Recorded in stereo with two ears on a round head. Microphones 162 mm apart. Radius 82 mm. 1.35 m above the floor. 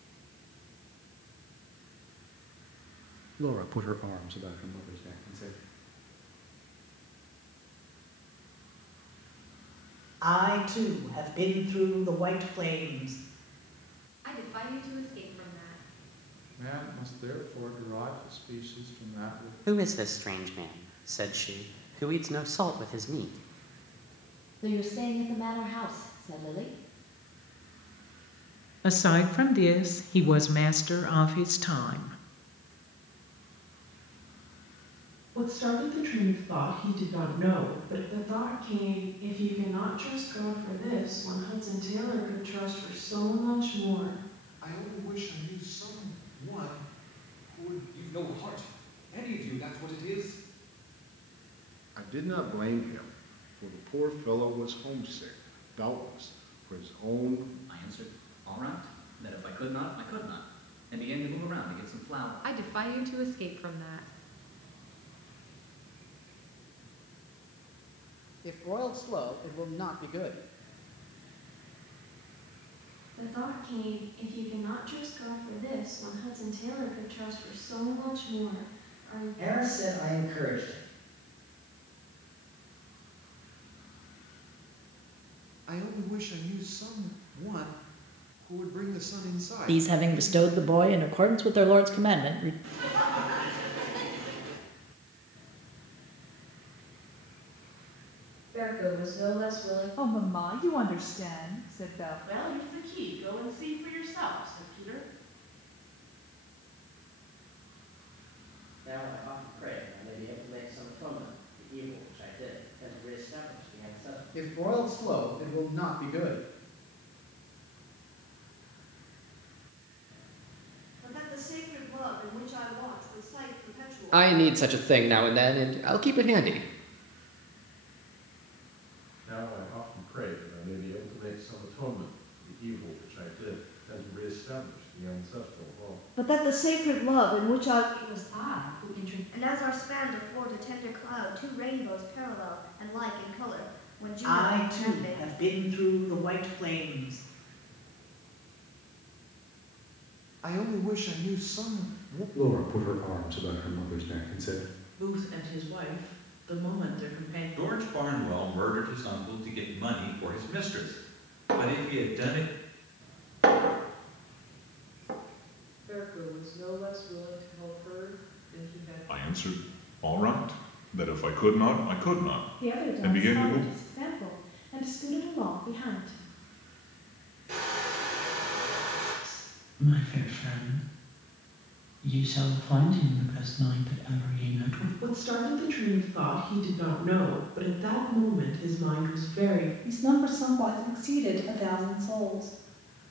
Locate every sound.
3.4 s a man speaking: 60° right (ahead or behind), 0.7 m; by 5.6 s centre (ahead or behind), 1.7 m
10.2 s a man speaking: 20° right (ahead or behind), 2 m
14.2 s a woman speaking: 75° right (ahead or behind), 5 m
16.6 s a man speaking: 60° right (ahead or behind), 1.5 m
19.7 s a man speaking: 20° right (ahead or behind), 0.8 m
24.6 s a woman speaking: 20° left (ahead or behind), 1.8 m
28.8 s a woman speaking: 65° left (ahead or behind), 0.6 m
35.4 s a woman speaking: 80° right, 6 m
38.1 s a woman speaking: 70° right (ahead or behind), 5.5 m
44.6 s a man speaking: 80° left, 3 m
47.9 s a man speaking: 25° left (ahead or behind), 2 m
52.0 s a man speaking: 80° right, 1.1 m
57.7 s a man speaking: 60° right (ahead or behind), 2 m
62.4 s a woman speaking: 75° right (ahead or behind), 1.0 m
68.4 s a man speaking: 25° left (ahead or behind), 1.0 m
73.2 s a woman speaking: 75° right (ahead or behind), 4 m
79.4 s a man speaking: 40° right (ahead or behind), 3.5 m
85.7 s a man speaking: 55° right (ahead or behind), 1.4 m
89.7 s a man speaking: 35° right (ahead or behind), 0.6 m
92.6 s laughter: 80° right, 1.8 m
98.5 s a woman speaking: 60° right (ahead or behind), 5.5 m
100.0 s a woman speaking: 20° left (ahead or behind), 1.1 m
102.3 s a woman speaking: 75° right (ahead or behind), 3 m
108.8 s a man speaking: 35° right (ahead or behind), 3 m
114.3 s a man speaking: 65° left (ahead or behind), 1.9 m
121.0 s a woman speaking: 35° right (ahead or behind), 4 m
124.1 s a man speaking: 45° right (ahead or behind), 0.8 m
129.3 s a man speaking: 85° right, 4.5 m
136.2 s a woman speaking: 30° left (ahead or behind), 0.6 m
137.9 s a woman speaking: 80° right, 4 m
139.3 s a woman speaking: 65° left (ahead or behind), 2 m
144.2 s a man speaking: 85° left, 3 m
150.4 s a man speaking: 15° right (ahead or behind), 1.7 m
152.3 s a man speaking: 25° left (ahead or behind), 3 m
155.0 s a woman speaking: 75° right (ahead or behind), 5 m
157.6 s a man speaking: 65° right (ahead or behind), 3 m
161.5 s a clink: 60° right (ahead or behind), 1.1 m
165.9 s a woman speaking: 15° right (ahead or behind), 3 m
169.1 s a man speaking: 50° left (ahead or behind), 1.3 m
172.6 s a woman speaking: 25° left (ahead or behind), 1.5 m
177.5 s crushing: 40° right (ahead or behind), 3.5 m
179.2 s a woman speaking: 5° left (ahead or behind), 2.5 m
185.0 s a woman speaking: 50° right (ahead or behind), 4 m
189.8 s a woman speaking: 20° right (ahead or behind), 3 m